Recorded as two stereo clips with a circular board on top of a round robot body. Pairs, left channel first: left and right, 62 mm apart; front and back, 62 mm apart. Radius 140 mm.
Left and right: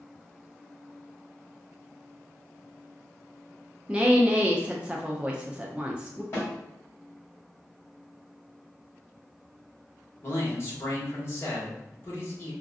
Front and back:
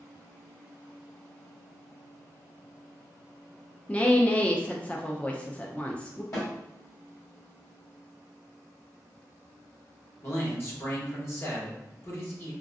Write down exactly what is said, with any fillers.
Nay, nay, said several voices at once. Bland sprang from the saddle, put his ear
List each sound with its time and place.
3.9 s a woman speaking: 40° right, 0.7 m
6.3 s a snare drum: 40° left, 2.0 m
10.2 s a man speaking: 45° left, 1.7 m